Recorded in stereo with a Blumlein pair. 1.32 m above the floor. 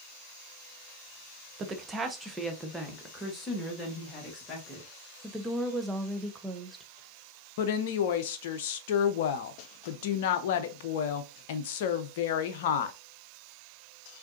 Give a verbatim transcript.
But the catastrophe at the bank occurred sooner than he had expected. But the door was already closed. Put in the oysters, stir well, but do not let it boil, and serve very hot.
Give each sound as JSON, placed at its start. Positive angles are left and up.
{"t": 1.6, "sound": "a woman speaking", "azimuth_deg": -25, "distance_m": 0.7}
{"t": 5.2, "sound": "a woman speaking", "azimuth_deg": -10, "distance_m": 0.8}
{"t": 7.6, "sound": "a woman speaking", "azimuth_deg": 50, "distance_m": 0.8}